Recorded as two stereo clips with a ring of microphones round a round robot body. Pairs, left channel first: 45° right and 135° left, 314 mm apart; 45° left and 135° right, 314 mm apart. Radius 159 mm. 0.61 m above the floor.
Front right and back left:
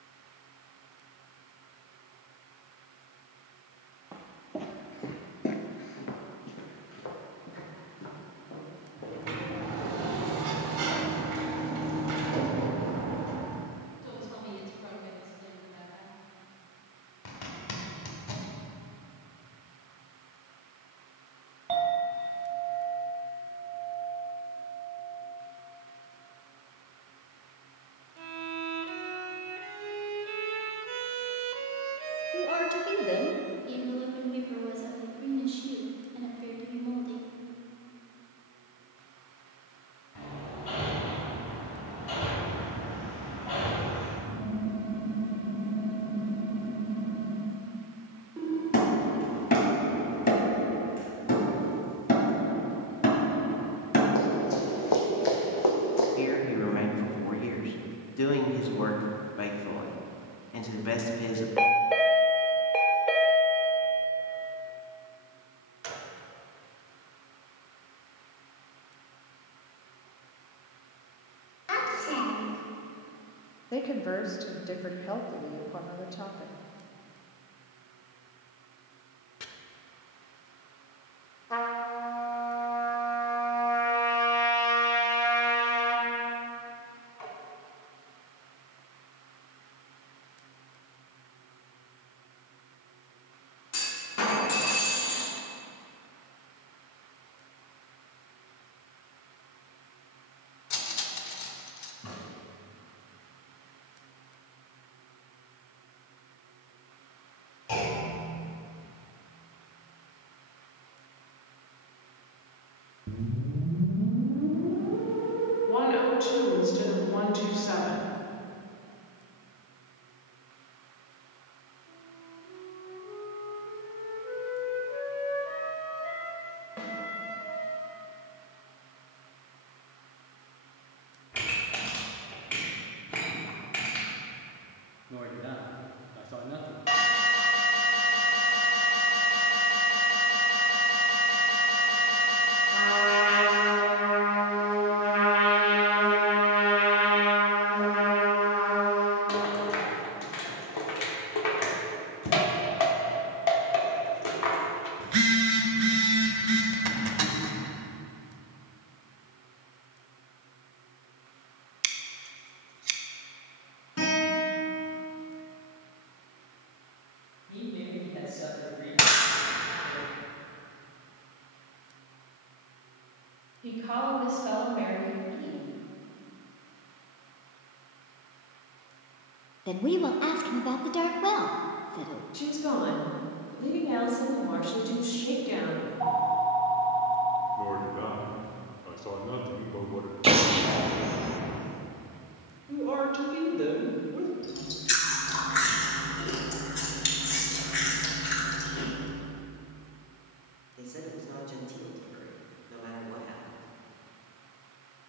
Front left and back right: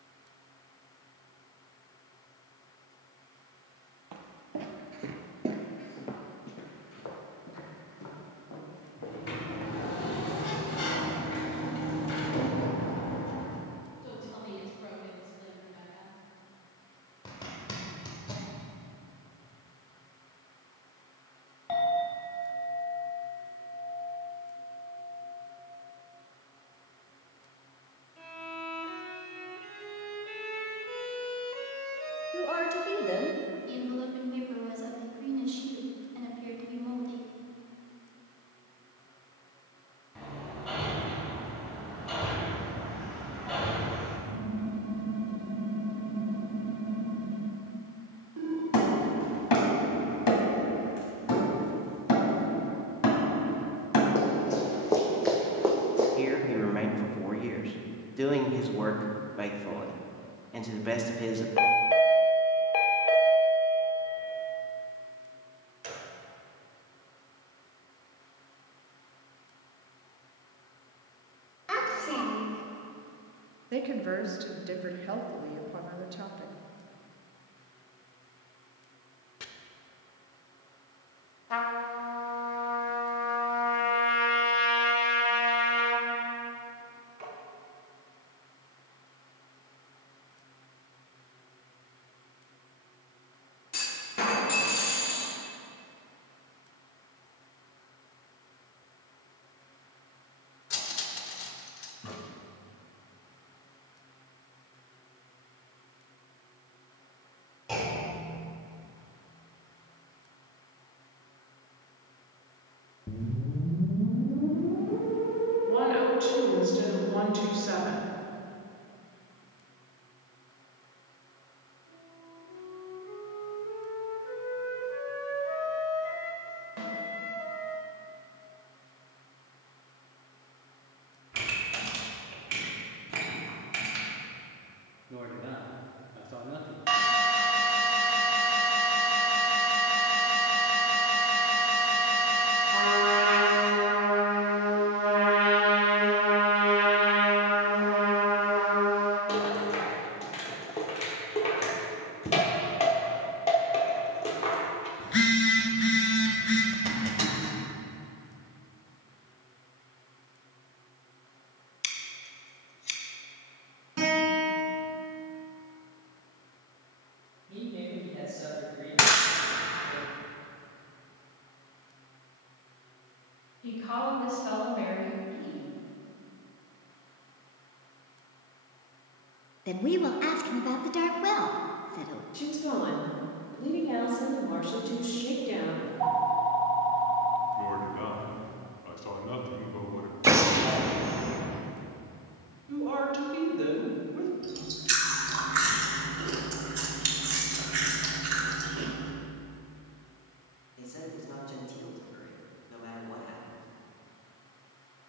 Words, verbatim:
Don't tell me it's broken, Slim Rebecca. You are to feed them? The enveloping paper was of a greenish hue and appeared to be moldy. Here he remained for four years, doing his work faithfully and to the best of his ability. They conversed and differed healthily upon other topics. one oh two instead of one two seven. Nor did I. I saw nothing. He knew he had suffered grievously. He called this fellow American P. Then we will ask him about the dark well, said Oak. She's gone, leaving Allison largely to shake down. Nor did I. I saw nothing but what appeared. You are to feed them with... They said it was not genteel to pray, no matter what happened.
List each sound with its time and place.
4.1 s footsteps: 145° right, 1.2 m; by 9.7 s 15° left, 3 m
9.0 s a sliding door: 105° left, 1.5 m
14.0 s a woman speaking: 10° right, 3 m
17.2 s a zipper: 30° right, 1.5 m
21.7 s a clink: 70° left, 2.5 m
28.2 s a violin: 135° left, 0.8 m
32.3 s a woman speaking: 25° right, 0.9 m
33.7 s a woman speaking: 155° right, 1.9 m
40.1 s hammering: 45° right, 3 m
44.2 s typing on a keyboard: 145° right, 2 m
48.7 s hammering: 20° left, 2.5 m
54.1 s running footsteps: 10° right, 2 m; by 56.1 s 60° right, 2.5 m
56.2 s a man speaking: 45° right, 1.0 m
61.6 s a chime: 45° left, 1.0 m
65.8 s a gunshot: 160° left, 1.1 m
71.7 s a child speaking: 45° right, 1.8 m
73.7 s a woman speaking: 115° right, 0.8 m
79.4 s chopping: straight ahead, 0.6 m
81.5 s a trumpet: 35° left, 0.8 m
87.2 s tapping: 75° right, 2.5 m
93.7 s a clunk: 10° right, 1.6 m
100.7 s cutlery clinking: 5° right, 0.9 m
102.0 s a crack: straight ahead, 2.0 m
107.7 s a clunk: 45° right, 3 m
113.1 s a whoosh: 100° left, 1.1 m
115.7 s a woman speaking: 80° right, 1.9 m
121.9 s a flute: 25° left, 1.7 m
126.8 s a snare drum: 130° right, 2.5 m
131.3 s a pop: 130° right, 1.9 m
135.1 s a man speaking: 170° left, 0.9 m
136.9 s an alarm: 115° right, 1.4 m
142.7 s a trumpet: 115° right, 3 m
149.3 s a rattle: 25° right, 1.3 m
155.0 s a phone buzzing: 100° left, 1.4 m
156.7 s a zipper: 155° left, 0.9 m
161.8 s scissors: 115° left, 0.8 m
164.0 s a guitar: 90° right, 3 m
167.5 s a man speaking: 85° right, 3.5 m
169.0 s breaking glass: 20° left, 1.5 m
173.6 s a woman speaking: 70° left, 2.5 m
179.7 s a woman speaking: 15° left, 0.6 m
182.3 s a woman speaking: 20° right, 1.4 m
185.8 s a phone ringing: 150° right, 0.8 m
187.6 s a man speaking: 30° left, 1.3 m
190.2 s an explosion: 160° left, 0.5 m
192.7 s a woman speaking: 160° right, 2.0 m
194.4 s chewing: 95° right, 1.3 m
200.8 s a man speaking: 80° left, 1.9 m